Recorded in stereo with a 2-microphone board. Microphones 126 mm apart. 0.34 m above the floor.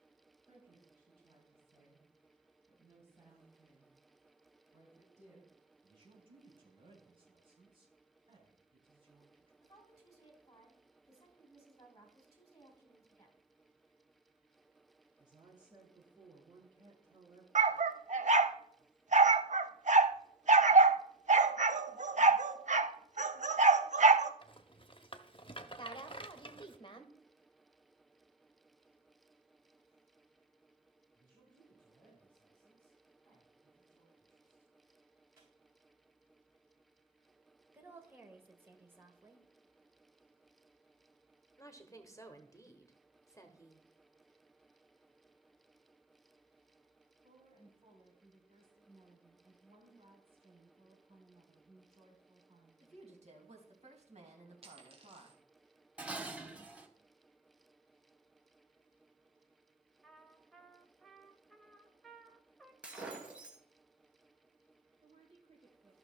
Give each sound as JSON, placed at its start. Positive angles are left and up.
{"t": 0.5, "sound": "a woman speaking", "side_deg": -20, "distance_m": 3.5}
{"t": 5.8, "sound": "a man speaking", "side_deg": -40, "distance_m": 3.5}
{"t": 9.6, "sound": "a woman speaking", "side_deg": 25, "distance_m": 3.0}
{"t": 15.2, "sound": "a woman speaking", "side_deg": -30, "distance_m": 4.0}
{"t": 17.6, "sound": "a dog barking", "side_deg": -70, "distance_m": 0.6}
{"t": 24.4, "sound": "a rattle", "side_deg": 45, "distance_m": 0.6}
{"t": 25.8, "sound": "a woman speaking", "side_deg": 40, "distance_m": 1.1}
{"t": 31.1, "sound": "a man speaking", "side_deg": 15, "distance_m": 3.0}
{"t": 35.4, "sound": "a squeak", "side_deg": -20, "distance_m": 4.0}
{"t": 37.7, "sound": "a woman speaking", "side_deg": -15, "distance_m": 1.3}
{"t": 41.6, "sound": "a woman speaking", "side_deg": 25, "distance_m": 1.1}
{"t": 47.2, "sound": "a woman speaking", "side_deg": -50, "distance_m": 2.5}
{"t": 52.8, "sound": "a woman speaking", "side_deg": -65, "distance_m": 2.5}
{"t": 54.6, "sound": "a dropped coin", "side_deg": -50, "distance_m": 1.9}
{"t": 56.0, "sound": "dishes clattering", "side_deg": -10, "distance_m": 1.0}
{"t": 60.0, "sound": "a trumpet", "side_deg": 5, "distance_m": 1.0}
{"t": 62.8, "sound": "breaking glass", "side_deg": -10, "distance_m": 2.0}
{"t": 65.0, "sound": "a woman speaking", "side_deg": -50, "distance_m": 1.8}